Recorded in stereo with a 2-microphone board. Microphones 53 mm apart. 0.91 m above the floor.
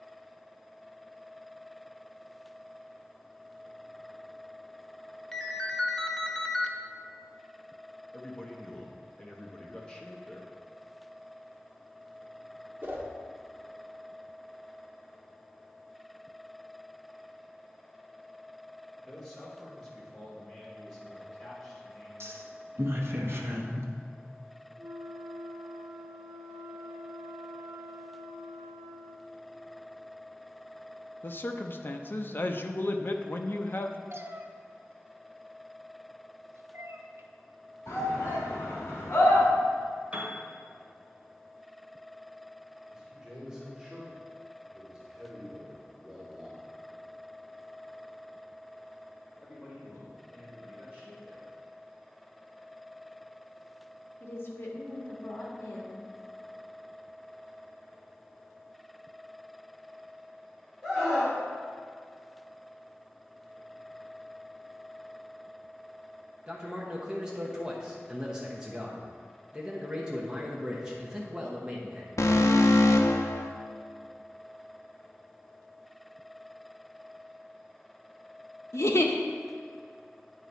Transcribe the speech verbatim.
Everybody knew him, and everybody got shaved there. Bill Southworth must be called the man who was attached to name. My fair friend. The circumstances, as you will admit when you have... Mister Jameson shook. It was heavy but well worn. Everybody knew him, and everybody got shaved there. It is written with a broad hand. Doctor Martineau cleared his throat twice and lit a second cigar. They then agreed to admire the bridge and think well of Maidenhead.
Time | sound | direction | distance
5.3 | a ringtone | 10° left (ahead or behind) | 0.6 m
8.1 | a man speaking | 10° left (ahead or behind) | 1.0 m
12.8 | a whoosh | 40° right (ahead or behind) | 1.2 m
19.0 | a man speaking | 5° left (ahead or behind) | 3 m
22.2 | a woman speaking | 55° right (ahead or behind) | 1.0 m
24.8 | a flute | 75° right (ahead or behind) | 0.6 m
31.2 | a man speaking | 40° left (ahead or behind) | 0.6 m
34.1 | a cat meowing | 50° right (ahead or behind) | 0.5 m
37.9 | a shout | 60° left (ahead or behind) | 3 m
40.1 | a piano | 30° right (ahead or behind) | 1.6 m
42.9 | a man speaking | 15° right (ahead or behind) | 3 m
49.4 | a man speaking | 25° right (ahead or behind) | 2.5 m
54.2 | a woman speaking | 45° left (ahead or behind) | 1.9 m
60.8 | a scream | 5° right (ahead or behind) | 2.5 m
66.5 | a man speaking | 15° right (ahead or behind) | 1.0 m
72.2 | an alarm | 75° left (ahead or behind) | 0.6 m
78.7 | a giggle | 75° left (ahead or behind) | 0.7 m